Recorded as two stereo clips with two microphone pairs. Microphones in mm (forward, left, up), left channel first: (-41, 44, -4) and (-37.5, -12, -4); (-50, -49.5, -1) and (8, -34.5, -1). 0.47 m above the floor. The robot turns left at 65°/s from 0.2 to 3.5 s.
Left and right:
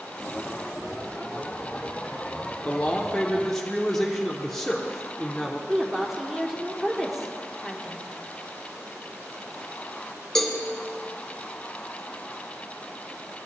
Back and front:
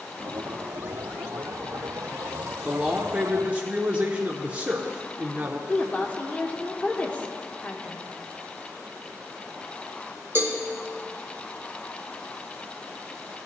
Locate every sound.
2.6 s a man speaking: 85° left, 0.7 m; by 5.6 s 30° left, 0.7 m
5.7 s a woman speaking: 165° right, 1.0 m
10.3 s a cowbell: 20° left, 0.9 m